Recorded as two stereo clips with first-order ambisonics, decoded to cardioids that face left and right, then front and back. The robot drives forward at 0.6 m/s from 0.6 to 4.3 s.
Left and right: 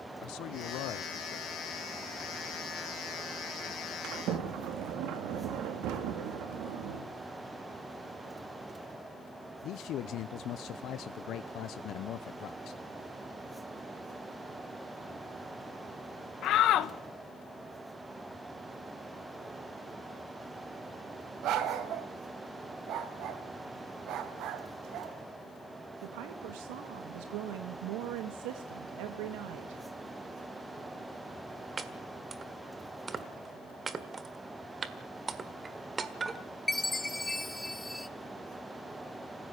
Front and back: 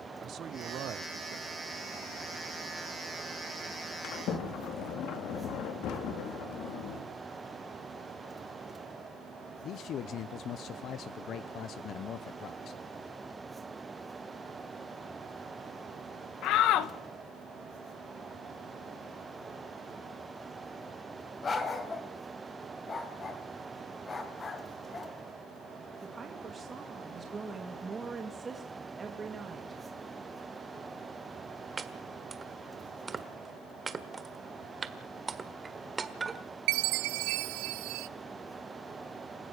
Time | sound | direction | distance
0.2 | a man speaking | 120° left | 1.3 m
4.0 | a sliding door | 45° right | 2.5 m
9.6 | a man speaking | 50° left | 0.6 m
16.4 | a shout | 40° left | 1.5 m
21.4 | a dog barking | 65° right | 2 m
26.0 | a woman speaking | 105° right | 2.5 m
31.8 | chopping | 130° right | 1.3 m
36.7 | a chime | 175° left | 0.5 m